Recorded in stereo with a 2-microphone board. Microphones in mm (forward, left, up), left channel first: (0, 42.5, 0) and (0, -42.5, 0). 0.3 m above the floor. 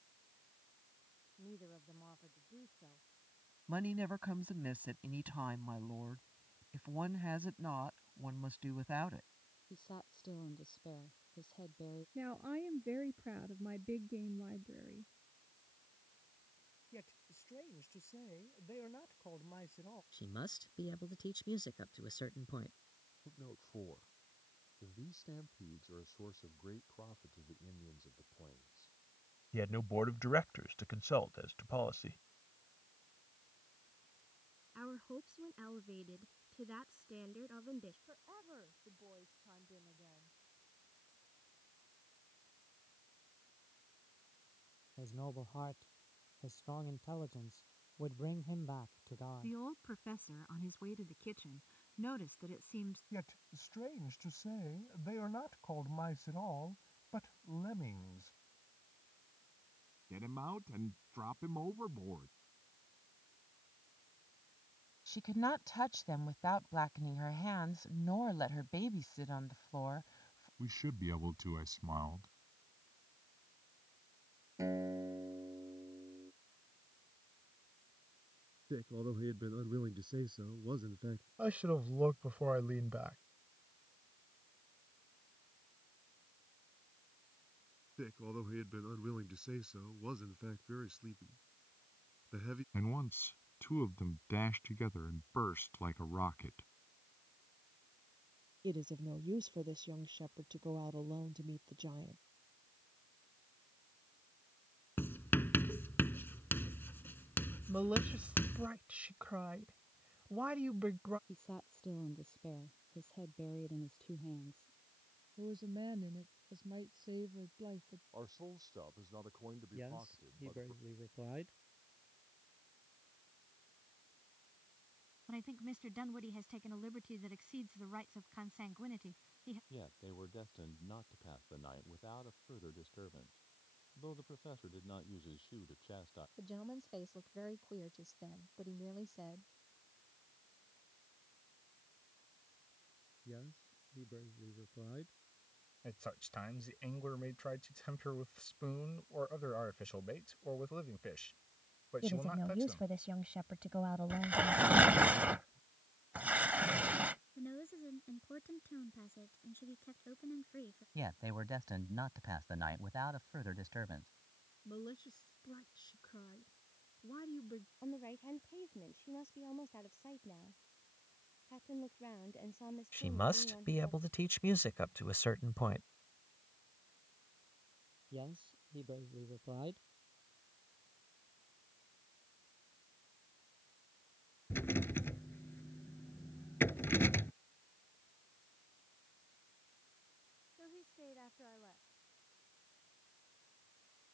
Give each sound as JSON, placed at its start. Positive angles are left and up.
{"t": 1.4, "sound": "a woman speaking", "side_deg": 20}
{"t": 3.7, "sound": "a woman speaking", "side_deg": -20}
{"t": 9.7, "sound": "a woman speaking", "side_deg": 70}
{"t": 12.2, "sound": "a woman speaking", "side_deg": -20}
{"t": 16.9, "sound": "a man speaking", "side_deg": 35}
{"t": 20.1, "sound": "a man speaking", "side_deg": 60}
{"t": 23.2, "sound": "a man speaking", "side_deg": 45}
{"t": 29.5, "sound": "a man speaking", "side_deg": 35}
{"t": 34.8, "sound": "a woman speaking", "side_deg": -10}
{"t": 38.1, "sound": "a woman speaking", "side_deg": -40}
{"t": 45.0, "sound": "a man speaking", "side_deg": 45}
{"t": 49.4, "sound": "a woman speaking", "side_deg": 25}
{"t": 53.1, "sound": "a man speaking", "side_deg": 40}
{"t": 60.1, "sound": "a man speaking", "side_deg": -25}
{"t": 65.1, "sound": "a woman speaking", "side_deg": 50}
{"t": 70.6, "sound": "a man speaking", "side_deg": -50}
{"t": 74.6, "sound": "a guitar", "side_deg": -40}
{"t": 78.7, "sound": "a man speaking", "side_deg": -65}
{"t": 81.4, "sound": "a man speaking", "side_deg": -20}
{"t": 88.0, "sound": "a man speaking", "side_deg": -10}
{"t": 92.7, "sound": "a man speaking", "side_deg": 25}
{"t": 98.6, "sound": "a woman speaking", "side_deg": -60}
{"t": 105.0, "sound": "writing", "side_deg": 25}
{"t": 107.7, "sound": "a woman speaking", "side_deg": -15}
{"t": 111.3, "sound": "a woman speaking", "side_deg": 10}
{"t": 115.4, "sound": "a woman speaking", "side_deg": -60}
{"t": 118.1, "sound": "a man speaking", "side_deg": -45}
{"t": 119.7, "sound": "a man speaking", "side_deg": -15}
{"t": 125.3, "sound": "a woman speaking", "side_deg": -10}
{"t": 129.7, "sound": "a man speaking", "side_deg": 75}
{"t": 136.4, "sound": "a woman speaking", "side_deg": 0}
{"t": 143.2, "sound": "a man speaking", "side_deg": 20}
{"t": 145.8, "sound": "a man speaking", "side_deg": 10}
{"t": 152.0, "sound": "a woman speaking", "side_deg": -15}
{"t": 154.1, "sound": "tearing paper", "side_deg": -20}
{"t": 157.4, "sound": "a woman speaking", "side_deg": 25}
{"t": 160.9, "sound": "a man speaking", "side_deg": -45}
{"t": 164.7, "sound": "a woman speaking", "side_deg": 60}
{"t": 167.8, "sound": "a woman speaking", "side_deg": 30}
{"t": 172.9, "sound": "a man speaking", "side_deg": 25}
{"t": 178.1, "sound": "a man speaking", "side_deg": -75}
{"t": 184.5, "sound": "a rattle", "side_deg": 30}
{"t": 190.6, "sound": "a woman speaking", "side_deg": 15}